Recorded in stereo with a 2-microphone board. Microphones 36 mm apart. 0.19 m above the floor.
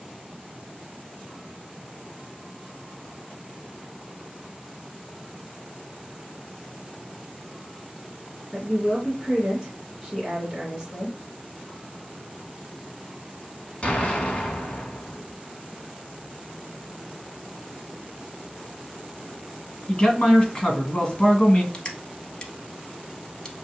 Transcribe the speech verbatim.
But you will be prudent, she added earnestly. He kept Myers covered while Spargo made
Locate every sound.
8.5 s a woman speaking: 10° right (ahead or behind), 1.6 m
13.8 s an explosion: 35° left (ahead or behind), 0.9 m
19.9 s a man speaking: 30° left (ahead or behind), 1.6 m
21.7 s crushing: 25° left (ahead or behind), 0.5 m